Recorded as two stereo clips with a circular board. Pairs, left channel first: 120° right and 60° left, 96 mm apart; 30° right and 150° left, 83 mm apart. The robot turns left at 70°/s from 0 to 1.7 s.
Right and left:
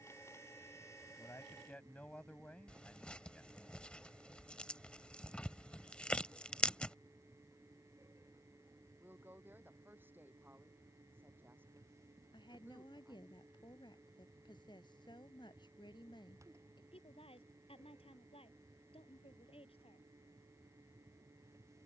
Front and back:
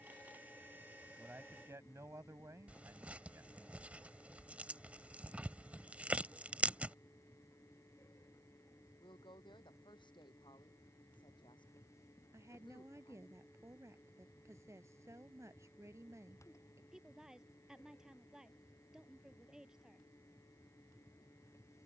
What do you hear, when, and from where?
1.2 s a man speaking: 150° right; by 3.7 s 175° left
2.7 s tearing paper: 175° right
9.0 s a woman speaking: 10° right
12.3 s a woman speaking: 155° right
16.9 s a woman speaking: 130° right